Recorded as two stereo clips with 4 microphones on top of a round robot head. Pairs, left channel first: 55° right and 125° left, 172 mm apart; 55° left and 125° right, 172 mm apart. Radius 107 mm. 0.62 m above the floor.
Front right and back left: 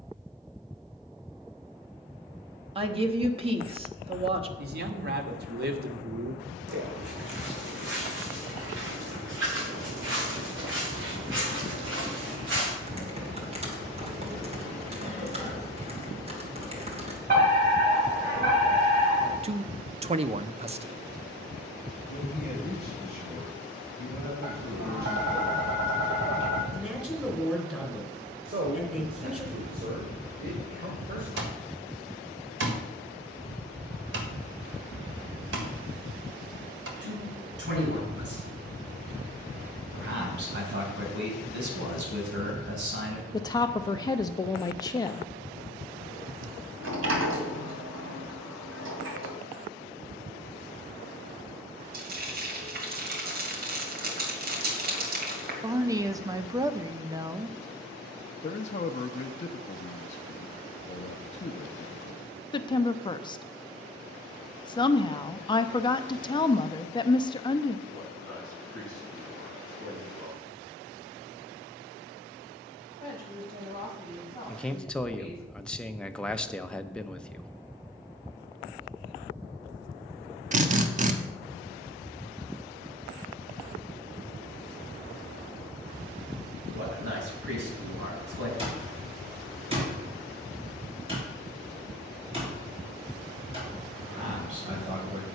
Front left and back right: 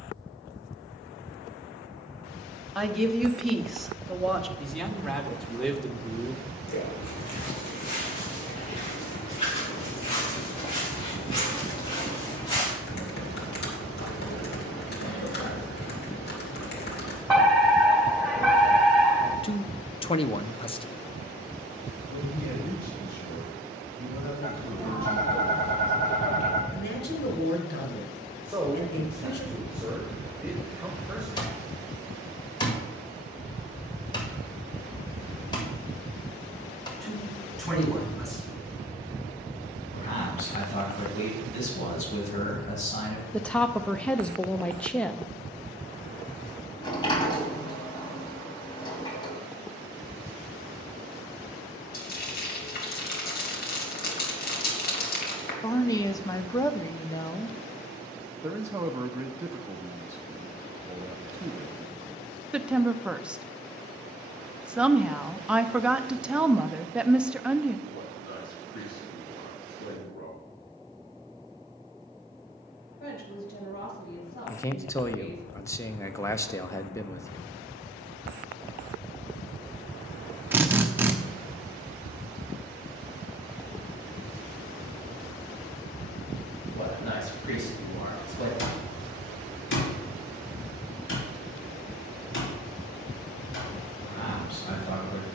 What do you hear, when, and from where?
2.8 s a woman speaking: 150° left, 1.2 m
4.6 s a man speaking: 145° left, 1.4 m
6.7 s footsteps: 95° left, 3.5 m; by 12.7 s 120° left, 6 m
12.8 s typing on a keyboard: 70° left, 2 m
17.3 s a fire alarm: 145° left, 5 m
19.4 s a man speaking: 95° left, 0.6 m
22.1 s a man speaking: 90° left, 3 m
24.4 s tapping: 110° left, 4 m
26.7 s a man speaking: 40° left, 3.5 m
28.4 s a man speaking: 155° left, 2.5 m
31.4 s an alarm clock: 120° left, 1.6 m
37.0 s a man speaking: 145° left, 6 m
39.9 s a man speaking: 105° left, 3.5 m
43.3 s a woman speaking: 20° right, 0.6 m
46.8 s a sliding door: 120° left, 2 m
51.9 s frying: 90° left, 2 m
55.6 s a woman speaking: 90° left, 0.7 m
58.4 s a man speaking: 60° right, 0.7 m
62.5 s a woman speaking: 50° right, 0.7 m
67.9 s a man speaking: 80° left, 6 m
73.0 s a woman speaking: 90° left, 4.5 m
74.5 s a man speaking: 20° left, 0.7 m
80.5 s a drill: 160° left, 0.9 m
86.7 s a man speaking: 105° left, 5 m
88.6 s an alarm clock: 65° left, 4.5 m
94.0 s a man speaking: 80° left, 3 m